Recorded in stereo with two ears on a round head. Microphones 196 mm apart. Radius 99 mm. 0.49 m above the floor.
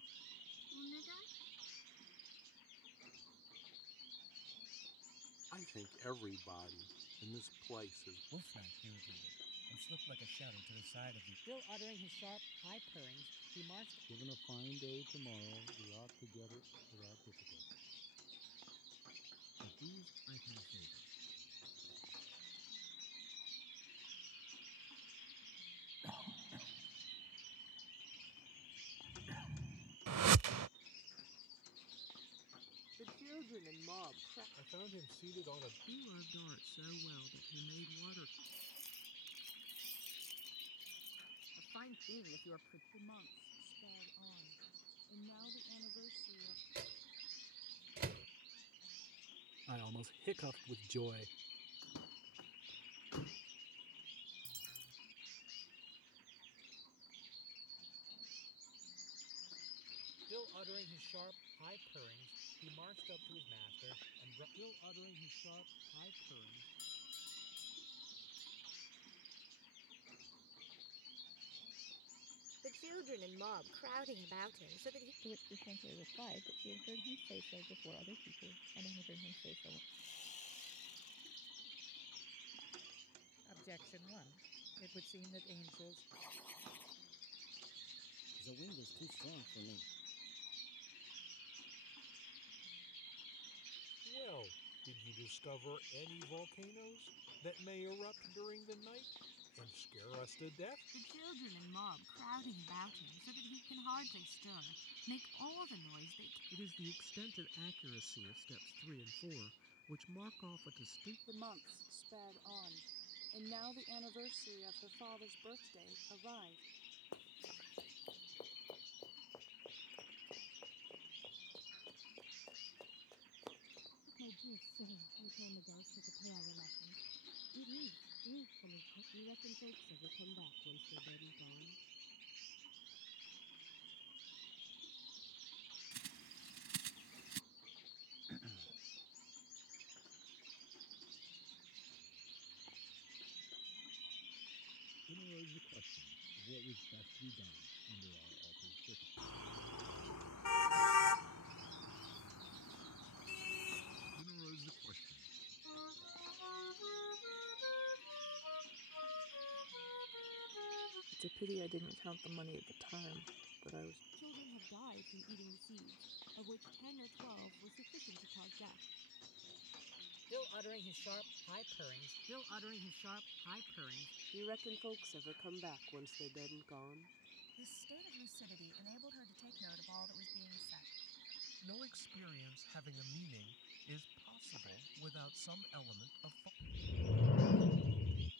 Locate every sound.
0.7 s a woman speaking: 60° left (ahead or behind)
5.5 s a man speaking: 10° left (ahead or behind)
8.3 s a man speaking: 40° right (ahead or behind)
11.5 s a man speaking: centre (ahead or behind)
14.1 s a man speaking: 15° left (ahead or behind)
19.6 s a man speaking: 70° left (ahead or behind)
26.0 s a cough: 10° right (ahead or behind)
30.1 s a whoosh: 85° right
33.0 s a woman speaking: 10° right (ahead or behind)
34.6 s a man speaking: 25° left (ahead or behind)
35.9 s a woman speaking: 75° left (ahead or behind)
38.5 s keys jangling: centre (ahead or behind)
41.6 s a woman speaking: 70° left (ahead or behind)
42.9 s a woman speaking: 65° left (ahead or behind)
46.8 s a microwave: 40° right (ahead or behind)
49.7 s a man speaking: 40° right (ahead or behind)
51.8 s a door slam: 75° left (ahead or behind)
54.5 s a dropped coin: 15° right (ahead or behind)
60.3 s a man speaking: 35° right (ahead or behind)
64.6 s a man speaking: 55° left (ahead or behind)
66.8 s a doorbell: 65° left (ahead or behind)
72.6 s a woman speaking: 40° right (ahead or behind)
75.2 s a woman speaking: 5° left (ahead or behind)
79.9 s sawing: 35° left (ahead or behind)
83.5 s a man speaking: 15° left (ahead or behind)
86.1 s writing: 10° left (ahead or behind)
88.4 s a man speaking: 45° left (ahead or behind)
94.0 s a man speaking: 30° left (ahead or behind)
100.9 s a woman speaking: 60° left (ahead or behind)
106.5 s a man speaking: centre (ahead or behind)
111.3 s a woman speaking: 20° right (ahead or behind)
117.1 s running footsteps: 60° left (ahead or behind); by 123.9 s centre (ahead or behind)
124.1 s a woman speaking: 80° left
129.1 s a woman speaking: 80° left
135.9 s a bird: 65° right (ahead or behind)
138.3 s throat clearing: centre (ahead or behind)
145.1 s a man speaking: 30° left (ahead or behind)
149.2 s a car horn: 85° left
154.2 s a man speaking: 50° left (ahead or behind)
155.7 s a flute: 85° left
161.1 s a woman speaking: 20° right (ahead or behind)
164.2 s a woman speaking: 75° left (ahead or behind)
170.3 s a man speaking: 35° left (ahead or behind)
172.3 s a man speaking: 5° right (ahead or behind)
174.3 s a woman speaking: 15° right (ahead or behind)
177.6 s a woman speaking: 75° right (ahead or behind)
181.6 s a man speaking: 70° right (ahead or behind)
186.6 s a whoosh: 50° left (ahead or behind)